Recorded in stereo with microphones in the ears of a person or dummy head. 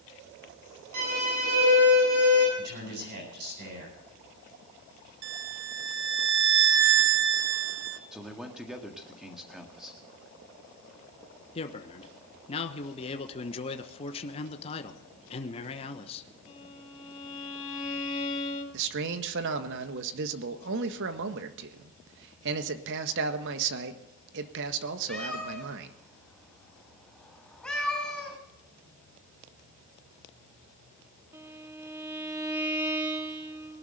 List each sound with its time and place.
0.9 s a violin: 80° right, 9 m
2.6 s a man speaking: 60° right (ahead or behind), 9 m
5.2 s a violin: 75° right (ahead or behind), 1.0 m
8.1 s a man speaking: 5° right (ahead or behind), 1.7 m
11.6 s a man speaking: 35° left (ahead or behind), 1.1 m
16.5 s a violin: 30° left (ahead or behind), 6 m
18.7 s a man speaking: 60° right (ahead or behind), 1.5 m
25.1 s a cat meowing: 5° left (ahead or behind), 3 m
31.3 s a violin: 15° right (ahead or behind), 1.6 m